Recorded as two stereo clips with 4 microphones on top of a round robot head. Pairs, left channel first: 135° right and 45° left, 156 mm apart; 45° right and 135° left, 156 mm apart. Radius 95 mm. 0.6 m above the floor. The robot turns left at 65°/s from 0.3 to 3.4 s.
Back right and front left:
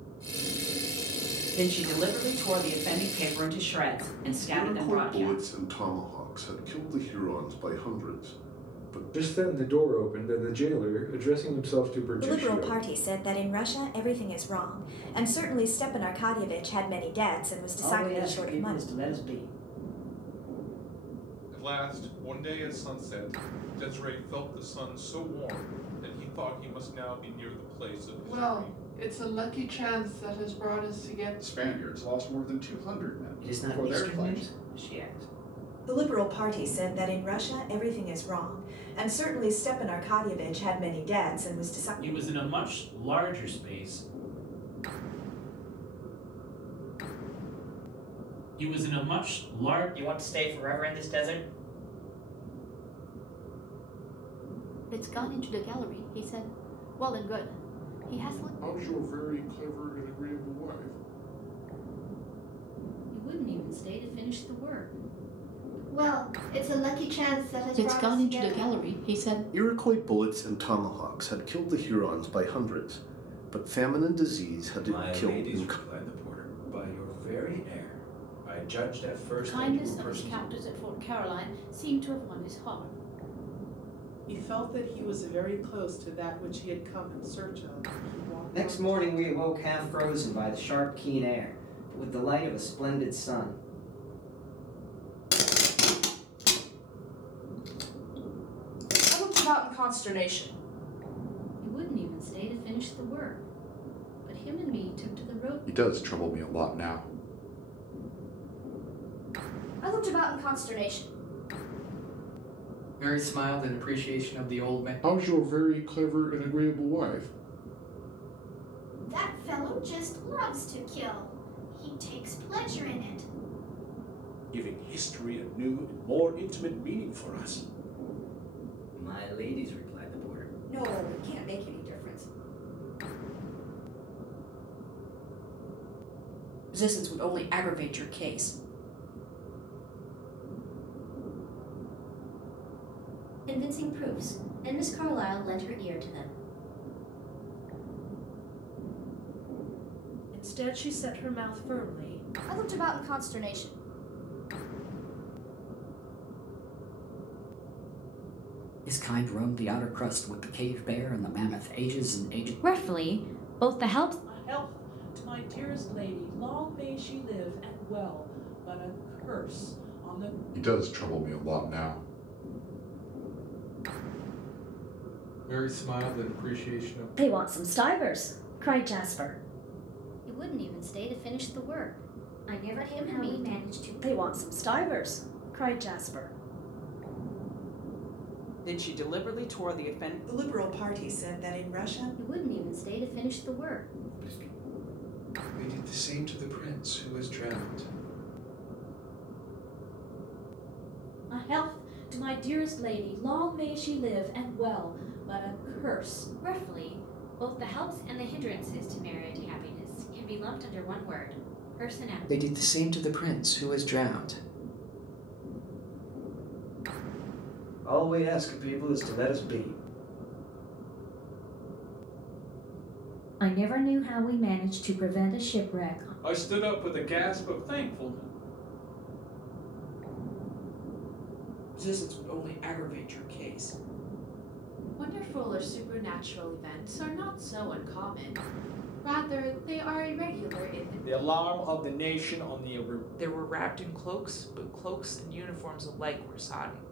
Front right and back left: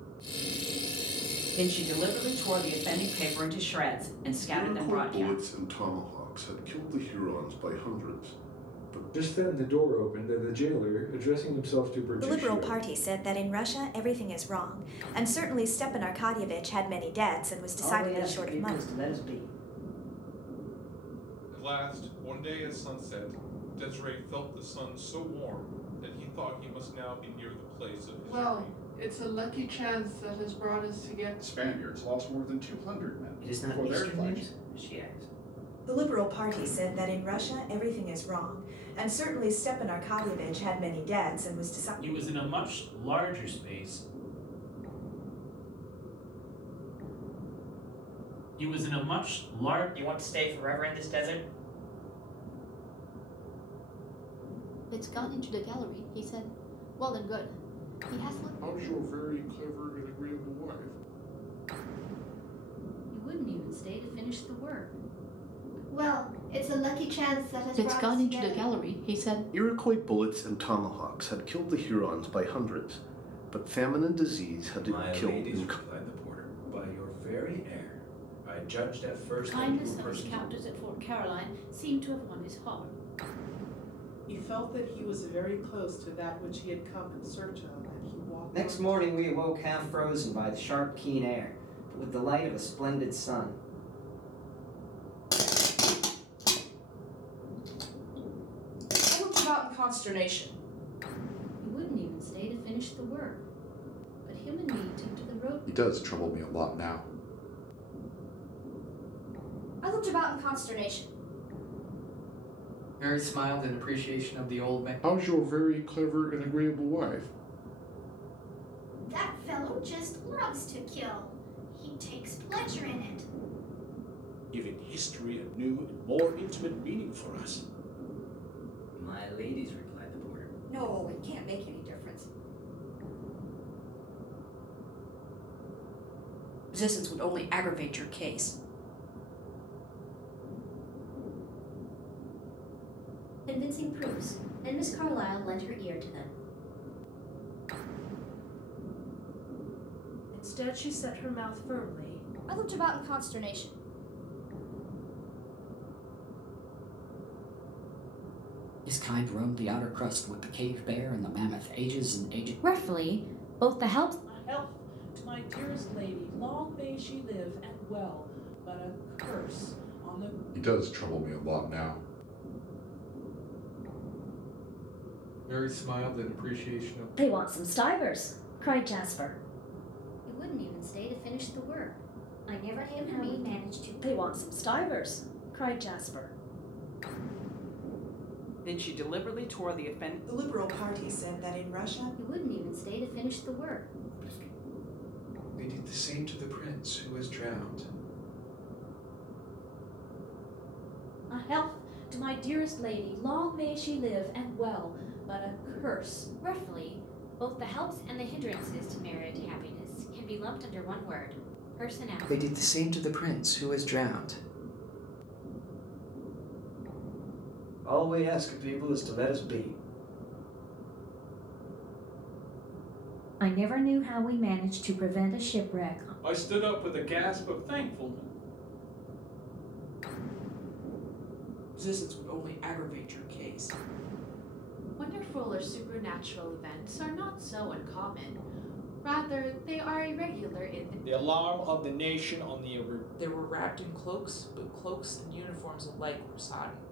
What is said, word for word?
Then she deliberately tore the offending paper into shreds and scattered them broadcast. Bullets and tomahawks had killed the Hurons by hundreds. But just then the door opened and the jailer, addressing himself to Bertruccio. The Liberal Party said that in Russia everything is wrong, and certainly Stepan Arkadyevich had many debts and was decidedly short of money. At last, one day at sunset, Desiree felt the sun so warm that he thought he must now be near the place of his Well, journey. It's a lucky chance that has brought us to get... The Spaniards lost more than two hundred men. It is not Eastern news? She asked. The Liberal Party said that in Russia everything is wrong, and certainly Stepan Arkadyevich had many debts and was decided... It was in a much larger space. He was in a much large... You want to stay forever in this desert? It's gone into the gallery, he said. Well and good. He has one. How's your very clever and agreeable wife? You wouldn't even stay to finish the work. Well, it's a lucky chance that has It's brought gone us into together. the gallery, he said. Iroquois bullets and tomahawks had killed the Hurons by hundreds, but famine and disease had My killed... My ladies, replied the porter, by your very air, I judged at first kindness of his captors at Fort Caroline seemed to have won his heart. He felt that he was very close to that which he had come in search of. Next morning we awoke half frozen by the sharp, keen air, but with the light of a splendid sun. I looked about in consternation. He wouldn't even stay to finish the work, but him and me took to the road. He does trouble me a lot now. I looked about in consternation. Mary smiled in appreciation of the old man. How's your very clever and agreeable wife? That fellow just loves to kill. He takes pleasure in it. Giving history a new and more intimate meaning for us. My ladies, replied the porter. No, it can't make any difference. Resistance would only aggravate your case. Convincing proofs, and Miss Carlyle lent her ear to them. Instead, she set her mouth firmly. I looked about in consternation. His kind roamed the outer crust with the cave bear and the mammoth ages and ages. Roughly, both the health... Health to my dearest lady, long may she live and well, but a curse on the... He does trouble me a lot now. Mary smiled in appreciation of... They want some stivers, cried Jasper. He wouldn't even stay to finish the work. I never knew how he managed to... They want some stivers, cried Jasper. Then she deliberately tore the offend... The Liberal Party said that in Russia... He wouldn't even stay to finish the work. They did the same to the prince who was drowned. A health to my dearest lady, long may she live and well, but a curse. Roughly, both the helps and the hindrances to marriage happiness can be lumped under one word: personality. They did the same to the prince who was drowned. All we ask of people is to let us be. I never knew how we managed to prevent a shipwreck. I stood up with a gasp of thankfulness. Resistance would only aggravate your case. Wonderful or supernatural events are not so uncommon. Rather, they are irregular in the... The alarm of the nation on the... They were wrapped in cloaks, but cloaks and uniforms alike were sodden.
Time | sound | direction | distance
1.6 | a woman speaking | 155° left | 1.5 m
4.5 | a man speaking | 110° left | 1.0 m
9.1 | a man speaking | 45° right | 1.5 m
12.2 | a woman speaking | 135° right | 0.7 m
17.8 | a man speaking | 30° left | 1.7 m
21.5 | a man speaking | 105° left | 1.4 m
28.2 | a woman speaking | 140° left | 1.9 m
31.4 | a man speaking | 125° left | 1.6 m
33.4 | a man speaking | 20° left | 1.3 m
35.9 | a woman speaking | 115° left | 2.0 m
42.0 | a man speaking | 85° left | 2 m
48.6 | a man speaking | 30° left | 2.5 m
49.9 | a man speaking | 115° left | 2.5 m
54.9 | a woman speaking | 70° right | 0.6 m
58.6 | a man speaking | straight behind | 0.9 m
63.1 | a woman speaking | 50° left | 1.5 m
65.9 | a woman speaking | 90° left | 2 m
67.8 | a woman speaking | 55° left | 0.8 m
69.5 | a man speaking | 60° left | 0.6 m
74.8 | a man speaking | 110° left | 2 m
79.4 | a woman speaking | 110° left | 1.1 m
84.3 | a woman speaking | straight ahead | 1.2 m
88.5 | a man speaking | 175° right | 1.4 m
95.3 | tape being pulled | 115° right | 0.5 m
99.1 | a woman speaking | 150° left | 1.3 m
101.6 | a woman speaking | 80° left | 1.4 m
105.7 | a man speaking | 75° right | 0.5 m
109.8 | a woman speaking | 145° left | 1.4 m
113.0 | a man speaking | 105° left | 2 m
115.0 | a man speaking | 50° left | 0.6 m
119.0 | a woman speaking | 115° left | 2.5 m
124.5 | a man speaking | 115° left | 0.9 m
128.9 | a man speaking | 25° right | 1.4 m
130.7 | a woman speaking | 175° right | 1.2 m
136.7 | a woman speaking | 35° left | 0.9 m
143.5 | a woman speaking | 25° left | 2 m
150.3 | a woman speaking | 15° left | 1.0 m
152.5 | a woman speaking | 100° left | 0.6 m
158.9 | a man speaking | 165° left | 0.7 m
162.6 | a woman speaking | 150° left | 0.5 m
164.3 | a woman speaking | 25° left | 1.8 m
170.5 | a man speaking | 125° left | 2.5 m
175.5 | a man speaking | straight behind | 1.9 m
177.2 | a woman speaking | 10° right | 0.6 m
180.3 | a woman speaking | 45° right | 1.0 m
182.5 | a woman speaking | 80° left | 1.4 m
184.0 | a woman speaking | 10° right | 0.7 m
188.7 | a woman speaking | 110° right | 0.6 m
190.3 | a woman speaking | 75° left | 1.2 m
192.2 | a woman speaking | 95° right | 0.8 m
194.1 | whispering | 30° left | 2 m
195.6 | a man speaking | 35° left | 2 m
201.3 | a woman speaking | 50° left | 1.0 m
206.4 | a woman speaking | 40° left | 1.5 m
212.3 | a man speaking | 95° right | 0.6 m
217.8 | a man speaking | 175° left | 1.1 m
223.4 | a woman speaking | 170° right | 0.6 m
226.2 | a man speaking | 160° left | 1.5 m
231.8 | a woman speaking | 175° right | 1.4 m
235.0 | a woman speaking | 60° left | 1.1 m
241.1 | a man speaking | 160° left | 0.7 m
243.2 | a woman speaking | 55° right | 0.7 m